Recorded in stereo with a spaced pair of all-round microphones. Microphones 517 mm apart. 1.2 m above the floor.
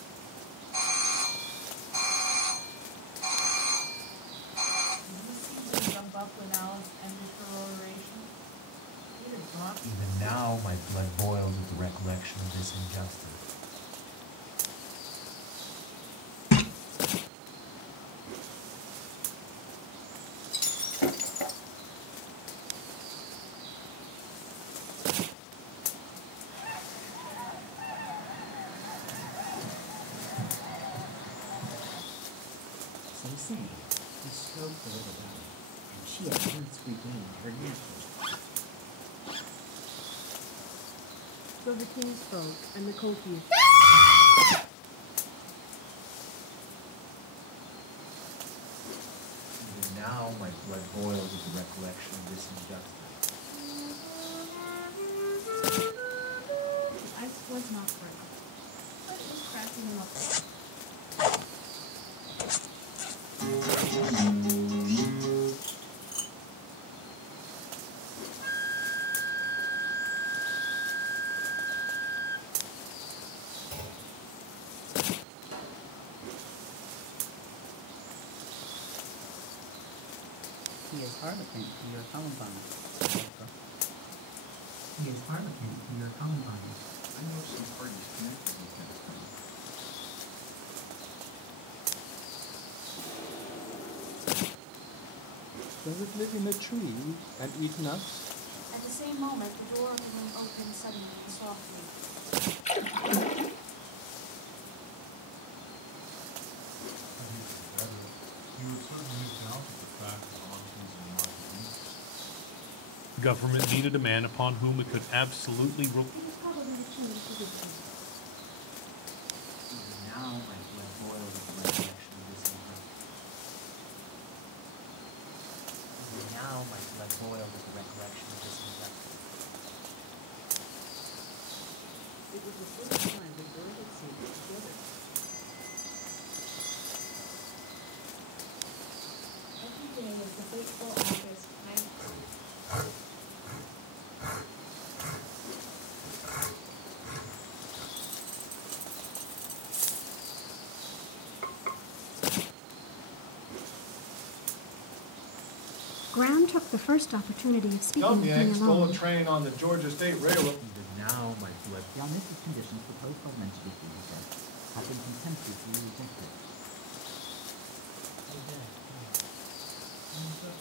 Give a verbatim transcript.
Even now, my blood boils with the recollection of this injustice. They say he stroked the little belly, and she at once regained her natural. So the king spoke, and the courtiers. Even now my blood boils with the recollection of this injustice. The ice was not breaking, but it was cracking him up. He is Harlequin to your Columbine. He is Harlequin to your Columbine. I know some parties connected with him. Does it live in a tree and eat nuts? At the same moment, the door of the room opened suddenly and softly. He would certainly doubt the fact that Hawkins and Martin. The government needed a man upon whom it could absolutely rely. He was probably the king of the city. Even now, my blood boils with the recollection of this injustice. Even now, my blood boils with the recollection of this injustice. It was the first time the girl had seen them together. Every day is the fateful August ninth. Graham took the first opportunity of speaking with me alone. Stole a train on the Georgia State Railroad. Even now, my blood. The omission conditions proposed by Menschlich have been contemptuously rejected.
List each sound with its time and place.
0.7 s a doorbell: 45° right (ahead or behind), 4 m
5.1 s a woman speaking: 25° right (ahead or behind), 6 m
9.8 s a man speaking: 85° left, 1.7 m
16.5 s a splash: 45° left (ahead or behind), 1.1 m
20.5 s breaking glass: 65° left (ahead or behind), 3 m
26.5 s a bird: 45° right (ahead or behind), 6.5 m
33.1 s a woman speaking: 15° right (ahead or behind), 1.8 m
38.1 s a zipper: 10° left (ahead or behind), 0.9 m
41.6 s a woman speaking: 25° left (ahead or behind), 0.5 m
43.5 s a scream: 70° left (ahead or behind), 2.5 m
49.6 s a man speaking: 20° right (ahead or behind), 6.5 m
53.5 s a flute: 65° right (ahead or behind), 2 m
57.0 s a woman speaking: 30° right (ahead or behind), 7 m
60.1 s a zipper: 70° left (ahead or behind), 0.5 m
63.4 s a guitar: 40° right (ahead or behind), 7 m
65.6 s cutlery clinking: 5° left (ahead or behind), 2 m
68.4 s a flute: 20° right (ahead or behind), 0.5 m
73.7 s a clunk: 55° left (ahead or behind), 3 m
75.5 s a pop: 25° right (ahead or behind), 1.3 m
80.9 s a man speaking: 65° right (ahead or behind), 1.1 m
85.0 s a man speaking: 60° right (ahead or behind), 5 m
87.2 s a man speaking: 30° right (ahead or behind), 7 m
93.0 s an explosion: 5° left (ahead or behind), 3 m
95.8 s a man speaking: 5° left (ahead or behind), 0.8 m
98.7 s a woman speaking: 40° right (ahead or behind), 4 m
102.7 s a splash: 15° left (ahead or behind), 0.9 m
107.2 s a man speaking: 40° right (ahead or behind), 7.5 m
113.2 s a man speaking: 55° left (ahead or behind), 0.6 m
116.1 s a woman speaking: 30° right (ahead or behind), 1.8 m
119.7 s a man speaking: 25° right (ahead or behind), 7.5 m
126.0 s a man speaking: 65° right (ahead or behind), 1.7 m
132.3 s a woman speaking: 15° left (ahead or behind), 3 m
135.2 s a bell: 15° right (ahead or behind), 1.4 m
139.6 s a woman speaking: 30° right (ahead or behind), 5 m
142.0 s sawing: 60° left (ahead or behind), 3 m
148.0 s a dropped coin: 45° right (ahead or behind), 1.0 m
151.4 s frying: 65° right (ahead or behind), 2.0 m
156.1 s a woman speaking: 35° left (ahead or behind), 0.6 m
158.0 s a man speaking: 50° right (ahead or behind), 3.5 m
160.6 s a man speaking: 25° right (ahead or behind), 1.3 m
161.9 s a man speaking: 40° right (ahead or behind), 0.8 m
168.3 s a man speaking: 55° right (ahead or behind), 5 m